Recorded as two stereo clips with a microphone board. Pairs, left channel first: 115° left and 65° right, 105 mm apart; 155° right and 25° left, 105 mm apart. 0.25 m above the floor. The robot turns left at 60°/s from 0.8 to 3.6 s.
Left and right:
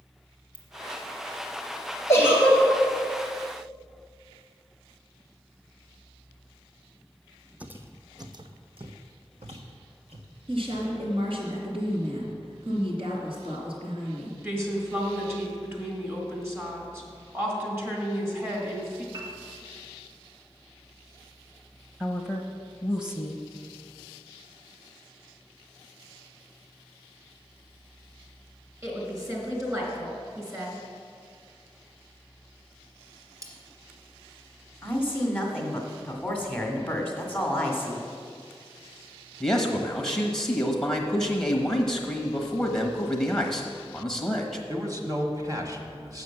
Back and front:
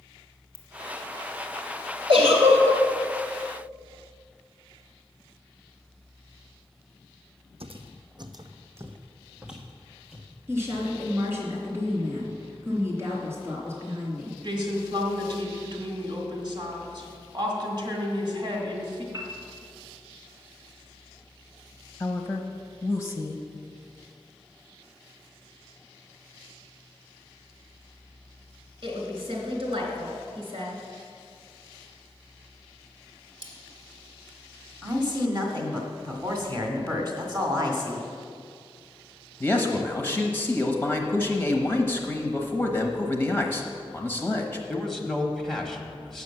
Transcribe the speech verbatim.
He shouted in Martian at the duty man, whom he doubtless thought was behind me. Jason flung the teeth between the open sods, often turning his head and feet. However, we'll see. It would be simply delightful, he said. I see nothing but the horsehair and the birch, that's all I see. The Esquimaux shoot seals by pushing a white screen before them over the ice on a sledge. There was no passion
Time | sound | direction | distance
0.5 | a ringtone | 85° left | 1.9 m
2.1 | a giggle | 50° left | 2 m
7.6 | footsteps | 10° left | 0.7 m
10.5 | a woman speaking | 45° right | 3 m
14.4 | a woman speaking | 5° right | 2 m
19.1 | a piano | 30° right | 2 m
22.0 | a woman speaking | 145° right | 1.0 m
28.8 | a woman speaking | 10° right | 2.5 m
33.4 | cutlery clinking | 15° right | 1.7 m
34.8 | a man speaking | 25° left | 1.6 m
39.4 | a man speaking | 175° right | 1.0 m
44.7 | a man speaking | 75° right | 1.1 m